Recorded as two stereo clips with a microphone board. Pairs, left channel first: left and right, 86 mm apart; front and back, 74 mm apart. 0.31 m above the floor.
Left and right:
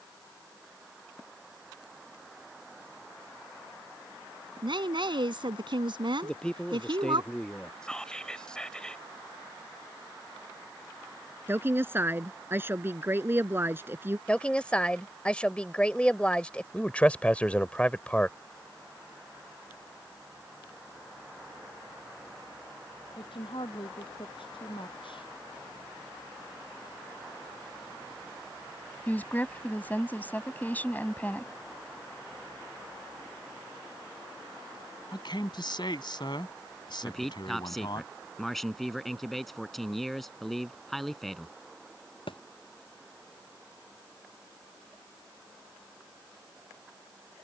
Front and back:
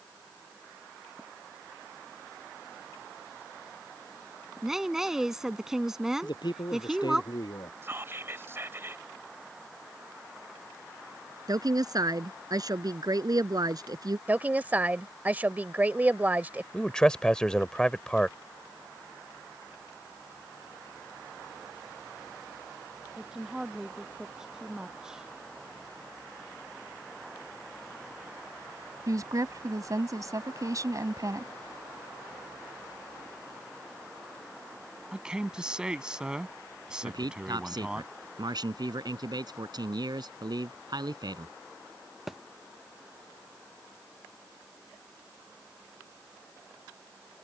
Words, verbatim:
Nay, nay, said the king's men. The people of if the state of New York. Joking aside, I shall be greatly obliged if you... Joking aside, I shall be greatly obliged if... We were trespassers in a private park. It can hardly be pitched too much. He was gripped with a sense of suffocation and panic. I came to say, sir, the secretary Repeat, top went secret. on. Martian fever incubates fourteen years, believed highly fatal.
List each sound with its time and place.
4.6 s a woman speaking: 95° right
6.2 s a man speaking: 10° left
7.8 s whispering: 165° left
11.5 s a woman speaking: 155° right
14.3 s a woman speaking: 150° left
16.7 s a man speaking: 55° left
23.2 s a woman speaking: 100° left
29.1 s a woman speaking: 155° left
35.1 s a man speaking: 105° left
37.0 s a man speaking: straight behind
42.3 s a thud: 95° left